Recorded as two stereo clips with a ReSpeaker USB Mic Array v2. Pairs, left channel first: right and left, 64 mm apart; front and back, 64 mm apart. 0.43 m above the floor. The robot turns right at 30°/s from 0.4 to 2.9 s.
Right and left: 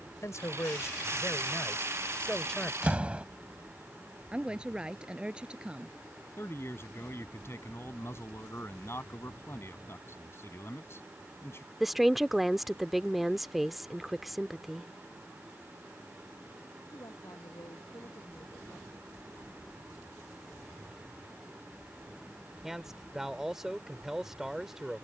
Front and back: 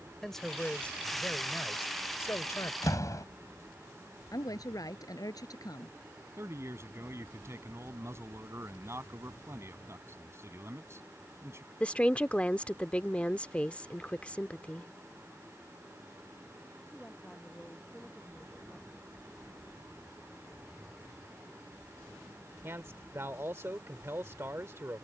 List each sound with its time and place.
0.2 s a man speaking: 80° right; by 2.7 s 10° right
2.8 s a door slam: 20° left
4.3 s a woman speaking: 15° left
6.4 s a man speaking: 135° right
11.8 s a woman speaking: 5° left
16.9 s a woman speaking: 75° right
22.6 s a man speaking: 170° left